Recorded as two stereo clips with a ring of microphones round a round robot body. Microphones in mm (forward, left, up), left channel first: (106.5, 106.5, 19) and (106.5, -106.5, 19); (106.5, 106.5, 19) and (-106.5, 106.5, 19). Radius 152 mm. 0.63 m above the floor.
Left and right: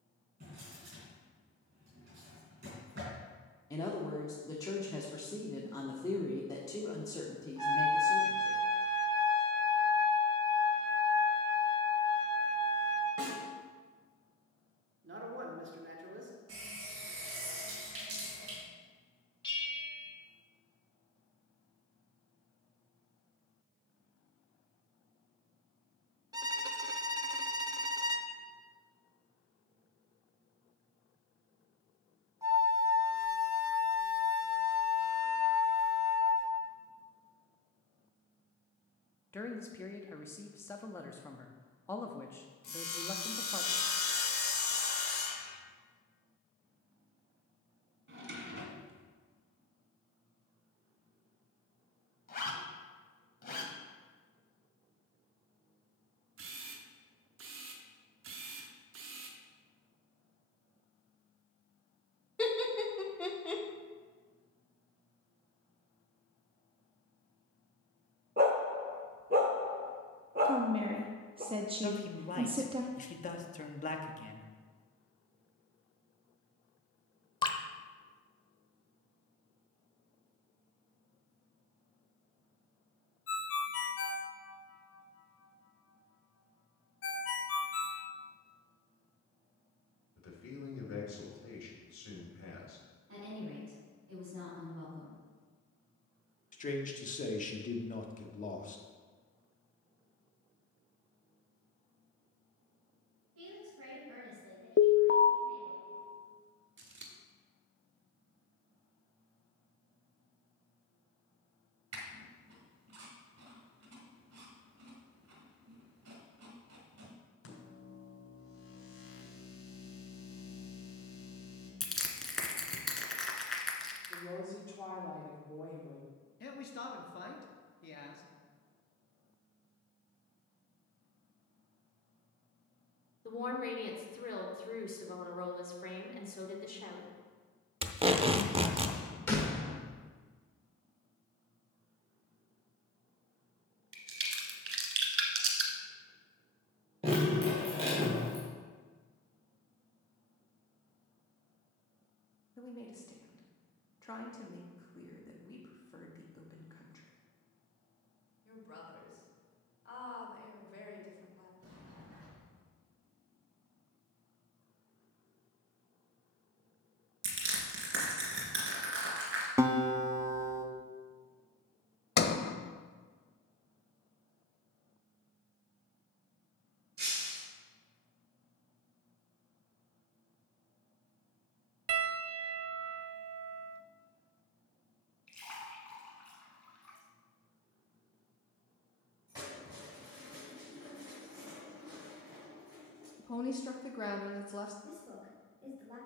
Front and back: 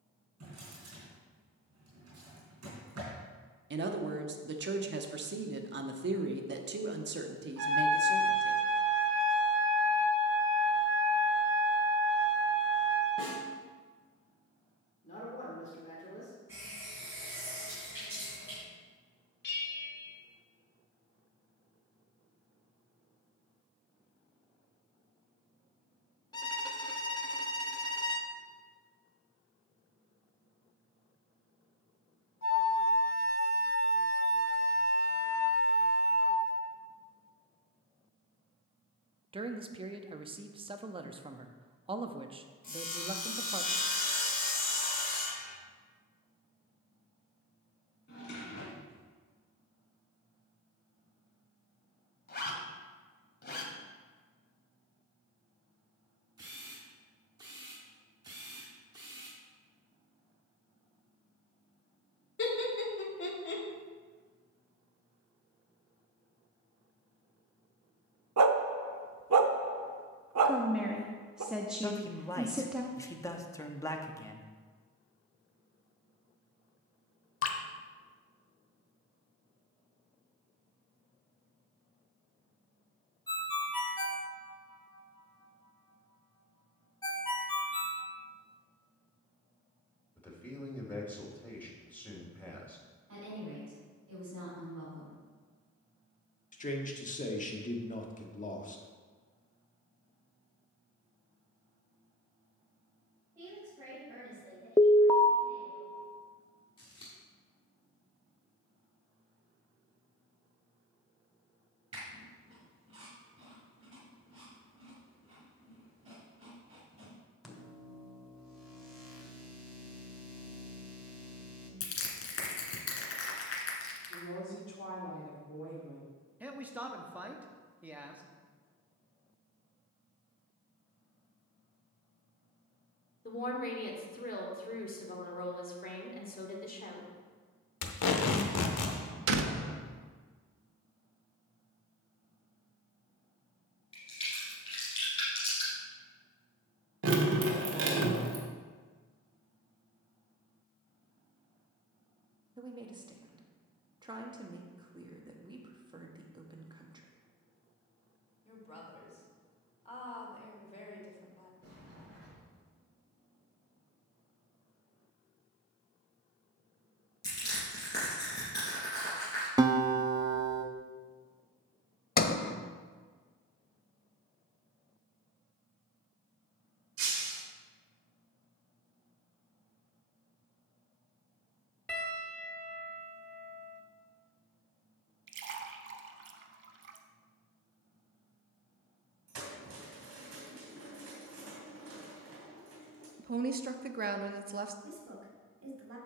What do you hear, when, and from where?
0.4 s a drawer: 150° right, 4 m
3.7 s a woman speaking: 165° left, 1.0 m
7.6 s a trumpet: 165° right, 3 m
13.2 s a snare drum: 75° right, 1.8 m
15.0 s a man speaking: 65° right, 1.3 m
16.5 s a running tap: 95° right, 3 m
19.4 s a bell: 25° left, 2 m
26.3 s a violin: 45° right, 0.7 m
32.4 s a flute: 15° right, 1.6 m
39.3 s a man speaking: 155° left, 0.6 m
42.6 s sawing: 50° left, 2 m
48.1 s a drawer: 60° right, 1.6 m
52.3 s a zipper: 40° left, 2 m
56.4 s a camera shutter: 105° right, 0.9 m
62.4 s laughter: 5° left, 2 m
68.4 s a dog barking: 155° right, 0.6 m
70.4 s a woman speaking: 95° right, 0.6 m
71.8 s a man speaking: 65° left, 1.0 m
77.4 s dripping: 20° left, 1.0 m
83.3 s a ringtone: 75° left, 2.5 m
90.2 s a man speaking: 80° left, 2.0 m
93.1 s a woman speaking: 140° right, 4 m
96.5 s a man speaking: 45° left, 1.5 m
103.3 s a woman speaking: 100° right, 3.5 m
104.8 s an alarm: 70° left, 0.9 m
106.8 s scissors: 70° right, 1.3 m
111.9 s a squeak: 110° right, 1.5 m
117.4 s a microwave: 90° left, 2.5 m
121.8 s crushing: straight ahead, 1.8 m
124.1 s a woman speaking: 15° left, 2.0 m
126.4 s a man speaking: 100° left, 1.0 m
133.2 s a woman speaking: 45° left, 2 m
137.8 s tape being pulled: 25° right, 0.8 m
139.3 s a door slam: 170° left, 1.2 m
143.9 s a crack: 75° right, 1.5 m
147.0 s dripping: 160° right, 1.4 m
152.6 s a woman speaking: 145° left, 1.1 m
158.4 s a woman speaking: 60° left, 3 m
161.6 s a sliding door: 100° right, 4 m
167.2 s crushing: 80° right, 2.5 m
169.6 s a guitar: 145° right, 0.7 m
172.2 s a sliding door: 50° left, 0.9 m
177.0 s breaking glass: 150° right, 1.5 m
181.9 s a piano: 85° right, 0.5 m
185.3 s a splash: 175° left, 0.7 m
189.3 s keys jangling: 165° right, 2.5 m
193.2 s a woman speaking: 155° left, 0.7 m
194.8 s a woman speaking: 160° right, 1.9 m